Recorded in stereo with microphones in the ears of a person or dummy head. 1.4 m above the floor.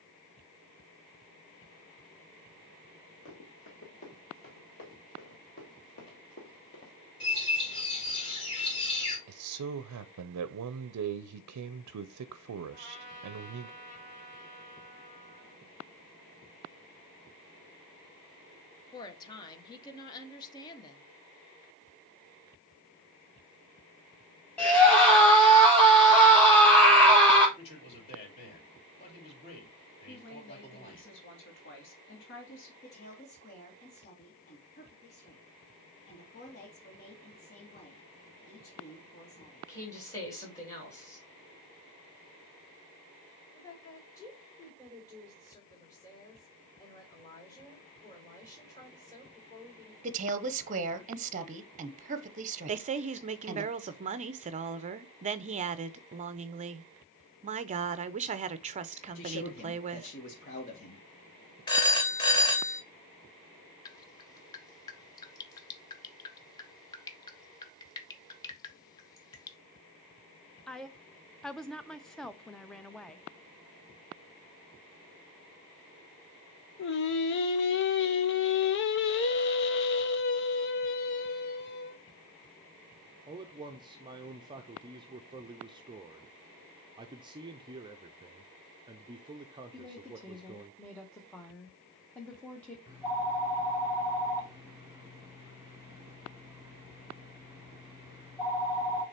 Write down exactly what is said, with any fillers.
It so happened that one day he came to a thick forest, and when he For a time he could not understand them. Richard was a bad man, but he was brave, and he, he fought like a lion. The aces once or twice and tried to... The tail was square and stubby and perfectly straight, and the four legs were made in the same way, each being four-sided. Can you just say something else? Rebecca, do you think we'd better do as the circular says and let Elijah or Elisha try the soap before we begin? The tail was square and stubby and perfectly straight. They say he's making and barrels the... of money, said Oliver. Then he added longingly, my God, I wish I had a trust company to play with. That she was proud of him. I, I was not myself when I ran away. All at once my own faculties were fully restored. I could see and hear everything, and be fully conscious of what was going on. He laid the table, made up the fire, and before taking...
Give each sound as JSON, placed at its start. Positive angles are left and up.
{"t": 3.2, "sound": "running footsteps", "side_deg": 35, "distance_m": 2.5}
{"t": 7.2, "sound": "a bird", "side_deg": 35, "distance_m": 3.0}
{"t": 9.3, "sound": "a man speaking", "side_deg": -75, "distance_m": 0.5}
{"t": 12.7, "sound": "a trumpet", "side_deg": 20, "distance_m": 3.0}
{"t": 18.9, "sound": "a woman speaking", "side_deg": 25, "distance_m": 1.1}
{"t": 24.6, "sound": "a scream", "side_deg": 10, "distance_m": 1.4}
{"t": 27.6, "sound": "a man speaking", "side_deg": 35, "distance_m": 3.0}
{"t": 30.1, "sound": "a woman speaking", "side_deg": 55, "distance_m": 2.5}
{"t": 32.8, "sound": "a woman speaking", "side_deg": 45, "distance_m": 2.5}
{"t": 39.7, "sound": "a woman speaking", "side_deg": 15, "distance_m": 3.0}
{"t": 43.5, "sound": "a woman speaking", "side_deg": 15, "distance_m": 3.5}
{"t": 50.0, "sound": "a woman speaking", "side_deg": -35, "distance_m": 0.8}
{"t": 52.7, "sound": "a woman speaking", "side_deg": -35, "distance_m": 0.6}
{"t": 59.1, "sound": "a man speaking", "side_deg": 40, "distance_m": 1.5}
{"t": 61.7, "sound": "a phone ringing", "side_deg": 25, "distance_m": 1.1}
{"t": 63.9, "sound": "dripping", "side_deg": 20, "distance_m": 0.8}
{"t": 70.7, "sound": "a woman speaking", "side_deg": 5, "distance_m": 0.5}
{"t": 76.8, "sound": "singing", "side_deg": 60, "distance_m": 0.7}
{"t": 83.3, "sound": "a man speaking", "side_deg": -20, "distance_m": 0.5}
{"t": 89.7, "sound": "a woman speaking", "side_deg": 10, "distance_m": 1.0}
{"t": 92.9, "sound": "a phone ringing", "side_deg": -10, "distance_m": 2.0}